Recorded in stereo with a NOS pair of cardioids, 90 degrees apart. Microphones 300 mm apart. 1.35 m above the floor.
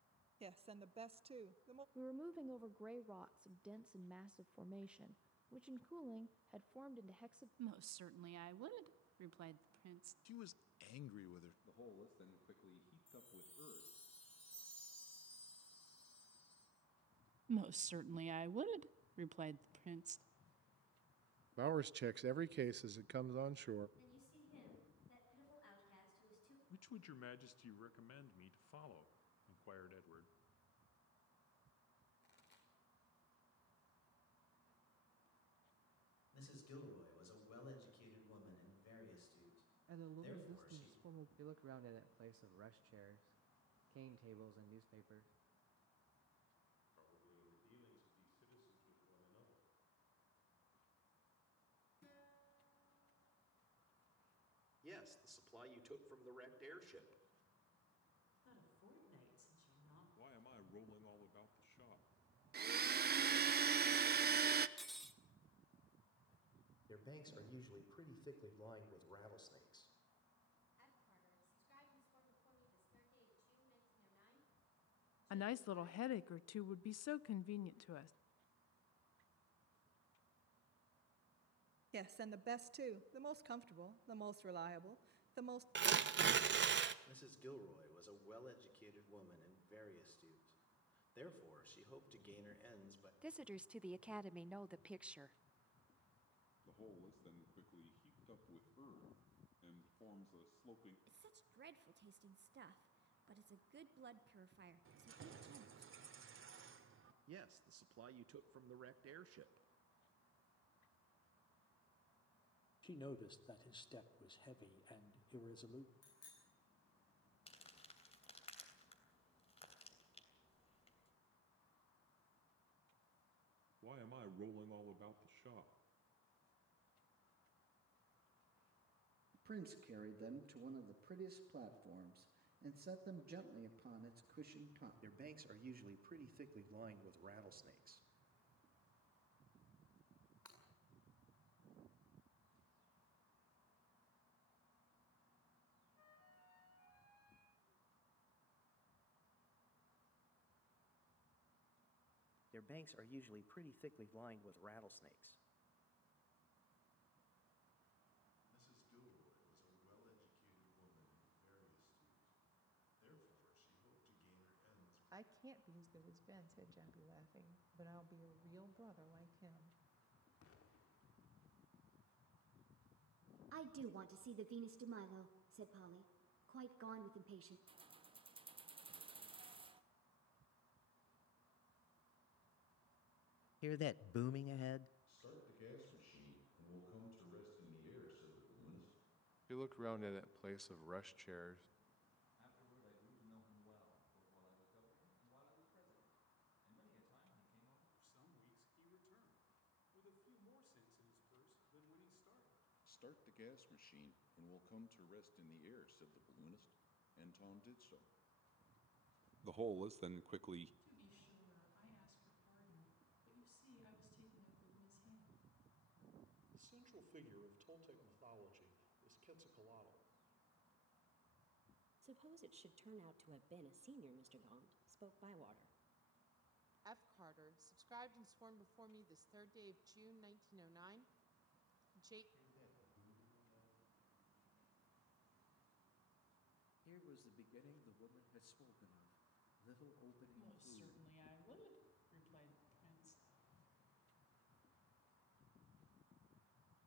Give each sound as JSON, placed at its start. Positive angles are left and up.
{"t": 0.4, "sound": "a woman speaking", "azimuth_deg": -20, "distance_m": 0.9}
{"t": 1.9, "sound": "a woman speaking", "azimuth_deg": -5, "distance_m": 0.7}
{"t": 7.6, "sound": "a woman speaking", "azimuth_deg": -70, "distance_m": 0.9}
{"t": 10.2, "sound": "a man speaking", "azimuth_deg": 65, "distance_m": 0.6}
{"t": 11.6, "sound": "a man speaking", "azimuth_deg": 45, "distance_m": 2.5}
{"t": 13.1, "sound": "a chime", "azimuth_deg": 20, "distance_m": 7.0}
{"t": 17.5, "sound": "a woman speaking", "azimuth_deg": -25, "distance_m": 0.5}
{"t": 21.6, "sound": "a man speaking", "azimuth_deg": -40, "distance_m": 0.6}
{"t": 24.0, "sound": "a woman speaking", "azimuth_deg": 50, "distance_m": 9.0}
{"t": 26.7, "sound": "a man speaking", "azimuth_deg": 60, "distance_m": 1.4}
{"t": 32.2, "sound": "a pop", "azimuth_deg": 40, "distance_m": 5.5}
{"t": 36.3, "sound": "a man speaking", "azimuth_deg": 65, "distance_m": 7.5}
{"t": 39.9, "sound": "a woman speaking", "azimuth_deg": -60, "distance_m": 0.7}
{"t": 41.4, "sound": "a man speaking", "azimuth_deg": -60, "distance_m": 0.9}
{"t": 47.0, "sound": "a man speaking", "azimuth_deg": 60, "distance_m": 4.5}
{"t": 52.0, "sound": "a guitar", "azimuth_deg": 35, "distance_m": 8.5}
{"t": 54.8, "sound": "a man speaking", "azimuth_deg": 0, "distance_m": 5.0}
{"t": 58.5, "sound": "a woman speaking", "azimuth_deg": 55, "distance_m": 6.0}
{"t": 60.2, "sound": "a man speaking", "azimuth_deg": 40, "distance_m": 2.0}
{"t": 62.5, "sound": "a blender", "azimuth_deg": -35, "distance_m": 1.0}
{"t": 64.8, "sound": "cutlery clinking", "azimuth_deg": 0, "distance_m": 1.9}
{"t": 66.9, "sound": "a man speaking", "azimuth_deg": 15, "distance_m": 4.5}
{"t": 70.8, "sound": "a woman speaking", "azimuth_deg": 40, "distance_m": 6.0}
{"t": 75.3, "sound": "a woman speaking", "azimuth_deg": 65, "distance_m": 0.7}
{"t": 81.9, "sound": "a woman speaking", "azimuth_deg": -35, "distance_m": 1.1}
{"t": 85.8, "sound": "tearing paper", "azimuth_deg": -40, "distance_m": 1.1}
{"t": 87.1, "sound": "a man speaking", "azimuth_deg": 5, "distance_m": 4.5}
{"t": 93.2, "sound": "a woman speaking", "azimuth_deg": -5, "distance_m": 0.7}
{"t": 96.6, "sound": "a man speaking", "azimuth_deg": 20, "distance_m": 2.0}
{"t": 101.1, "sound": "a woman speaking", "azimuth_deg": -40, "distance_m": 1.4}
{"t": 104.8, "sound": "keys jangling", "azimuth_deg": -50, "distance_m": 2.5}
{"t": 107.3, "sound": "a man speaking", "azimuth_deg": -55, "distance_m": 1.1}
{"t": 112.8, "sound": "a man speaking", "azimuth_deg": 15, "distance_m": 2.0}
{"t": 116.0, "sound": "a bicycle bell", "azimuth_deg": 55, "distance_m": 9.5}
{"t": 117.5, "sound": "crumpling", "azimuth_deg": 20, "distance_m": 3.0}
{"t": 123.8, "sound": "a man speaking", "azimuth_deg": -40, "distance_m": 1.4}
{"t": 129.3, "sound": "a man speaking", "azimuth_deg": -35, "distance_m": 2.0}
{"t": 135.0, "sound": "a man speaking", "azimuth_deg": -30, "distance_m": 2.5}
{"t": 140.4, "sound": "breaking glass", "azimuth_deg": 15, "distance_m": 7.0}
{"t": 145.9, "sound": "a flute", "azimuth_deg": 65, "distance_m": 9.0}
{"t": 152.5, "sound": "a man speaking", "azimuth_deg": 5, "distance_m": 1.1}
{"t": 158.5, "sound": "a man speaking", "azimuth_deg": 55, "distance_m": 8.0}
{"t": 165.1, "sound": "a woman speaking", "azimuth_deg": -15, "distance_m": 2.5}
{"t": 170.4, "sound": "an explosion", "azimuth_deg": 55, "distance_m": 2.0}
{"t": 173.5, "sound": "a woman speaking", "azimuth_deg": -50, "distance_m": 1.9}
{"t": 177.7, "sound": "keys jangling", "azimuth_deg": -20, "distance_m": 1.3}
{"t": 183.6, "sound": "a man speaking", "azimuth_deg": 60, "distance_m": 0.5}
{"t": 185.1, "sound": "a man speaking", "azimuth_deg": 65, "distance_m": 5.0}
{"t": 189.5, "sound": "a man speaking", "azimuth_deg": 0, "distance_m": 1.0}
{"t": 192.4, "sound": "a man speaking", "azimuth_deg": 40, "distance_m": 8.0}
{"t": 197.9, "sound": "a man speaking", "azimuth_deg": 55, "distance_m": 5.0}
{"t": 202.9, "sound": "a man speaking", "azimuth_deg": 30, "distance_m": 2.0}
{"t": 209.4, "sound": "a man speaking", "azimuth_deg": -25, "distance_m": 0.7}
{"t": 210.8, "sound": "a woman speaking", "azimuth_deg": 55, "distance_m": 8.5}
{"t": 216.5, "sound": "a man speaking", "azimuth_deg": -25, "distance_m": 4.0}
{"t": 222.0, "sound": "a woman speaking", "azimuth_deg": -25, "distance_m": 2.0}
{"t": 226.8, "sound": "a woman speaking", "azimuth_deg": -15, "distance_m": 1.4}
{"t": 232.3, "sound": "a man speaking", "azimuth_deg": 45, "distance_m": 5.5}
{"t": 236.8, "sound": "a man speaking", "azimuth_deg": 60, "distance_m": 2.5}
{"t": 240.3, "sound": "a woman speaking", "azimuth_deg": 25, "distance_m": 5.5}